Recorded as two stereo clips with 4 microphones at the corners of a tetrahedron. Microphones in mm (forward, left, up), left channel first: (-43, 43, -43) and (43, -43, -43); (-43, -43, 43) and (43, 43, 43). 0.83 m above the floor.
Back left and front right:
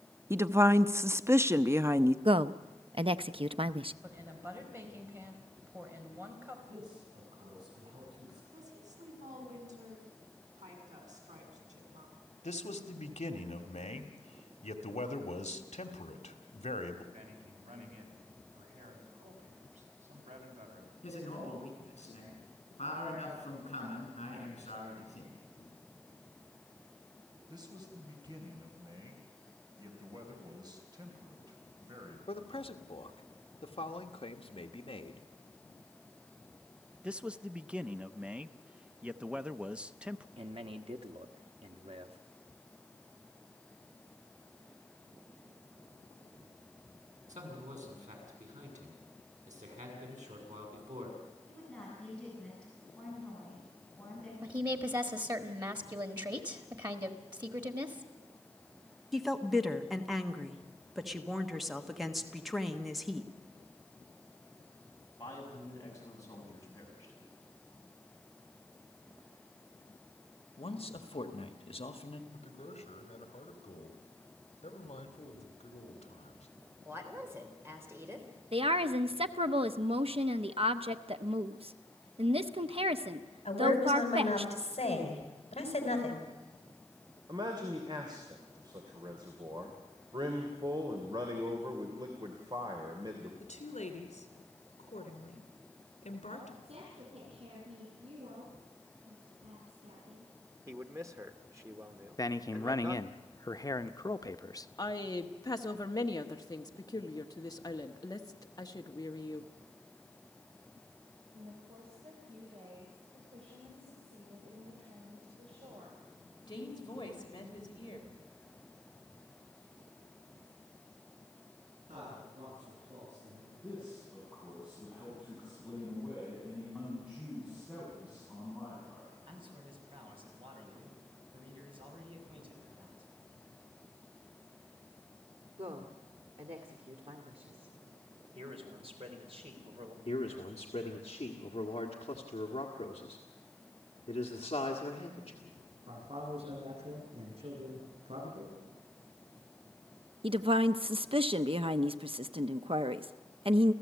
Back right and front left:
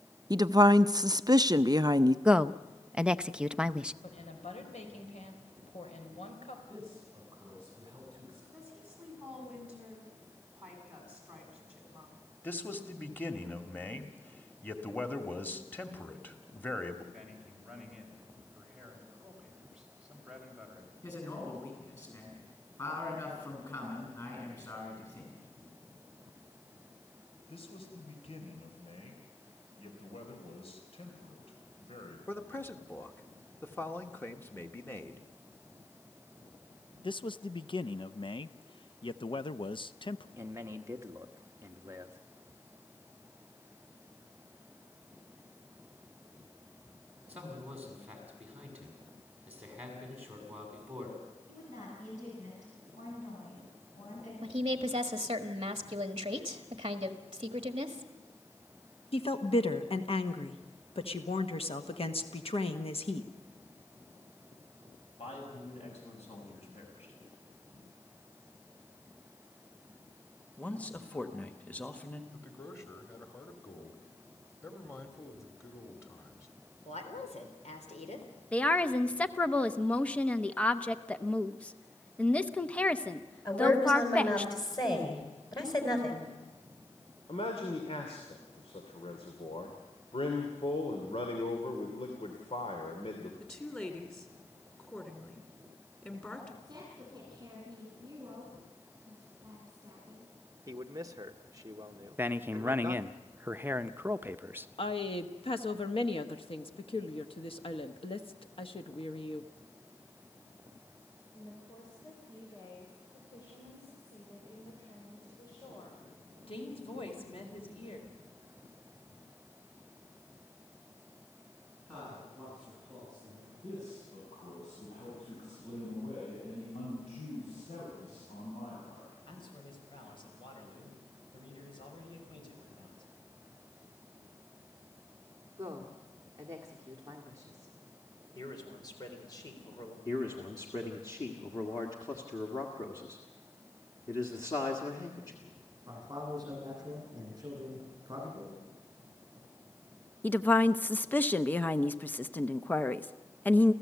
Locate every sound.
0.3 s a woman speaking: 10° left, 0.6 m
2.2 s a woman speaking: 35° right, 0.5 m
4.0 s a woman speaking: 115° right, 4 m
6.7 s a man speaking: 20° right, 5 m
8.5 s a woman speaking: 35° right, 7 m
12.4 s a man speaking: 150° left, 1.9 m
17.1 s a man speaking: 40° right, 5 m
21.0 s a man speaking: 165° left, 9 m
27.5 s a man speaking: 100° right, 3.5 m
32.3 s a man speaking: 155° left, 1.3 m
37.0 s a man speaking: 120° right, 0.6 m
40.4 s a man speaking: 20° right, 1.4 m
47.3 s a man speaking: 35° right, 6.5 m
51.5 s a woman speaking: 140° right, 8.5 m
54.4 s a woman speaking: 5° left, 1.6 m
59.1 s a woman speaking: 135° right, 1.4 m
65.2 s a man speaking: 160° right, 7 m
70.6 s a man speaking: 150° left, 1.7 m
72.3 s a man speaking: 160° left, 3 m
76.8 s a woman speaking: 115° right, 4 m
78.5 s a woman speaking: 60° right, 0.9 m
83.5 s a woman speaking: 170° left, 4.5 m
87.3 s a man speaking: 100° right, 2.5 m
93.4 s a woman speaking: 150° left, 3 m
96.6 s a woman speaking: 15° right, 8 m
100.7 s a man speaking: 5° left, 1.2 m
102.2 s a man speaking: 105° left, 0.8 m
104.8 s a woman speaking: 170° right, 1.3 m
111.3 s a woman speaking: 80° right, 4 m
116.5 s a woman speaking: 175° right, 4 m
121.9 s a man speaking: 50° right, 9 m
123.6 s a man speaking: 125° right, 7.5 m
129.3 s a man speaking: 90° right, 5.5 m
135.6 s a woman speaking: 15° right, 1.9 m
138.3 s a man speaking: 80° right, 4 m
140.1 s a man speaking: 170° left, 1.9 m
145.9 s a man speaking: 15° right, 10 m
150.2 s a woman speaking: 60° right, 0.8 m